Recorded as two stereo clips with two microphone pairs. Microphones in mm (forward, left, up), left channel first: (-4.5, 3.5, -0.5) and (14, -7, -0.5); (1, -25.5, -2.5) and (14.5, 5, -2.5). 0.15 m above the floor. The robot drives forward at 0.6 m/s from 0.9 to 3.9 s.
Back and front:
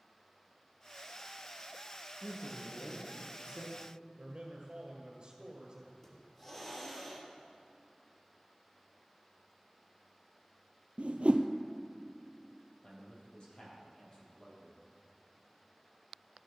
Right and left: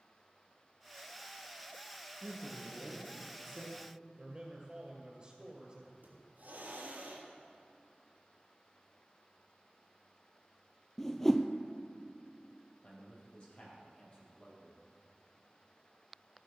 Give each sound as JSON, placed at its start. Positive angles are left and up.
{"t": 2.2, "sound": "a man speaking", "azimuth_deg": 145, "distance_m": 3.0}
{"t": 4.2, "sound": "a man speaking", "azimuth_deg": 5, "distance_m": 2.0}
{"t": 6.0, "sound": "a hiss", "azimuth_deg": 80, "distance_m": 3.0}
{"t": 11.0, "sound": "a whoosh", "azimuth_deg": -35, "distance_m": 0.8}
{"t": 12.8, "sound": "a man speaking", "azimuth_deg": -170, "distance_m": 5.5}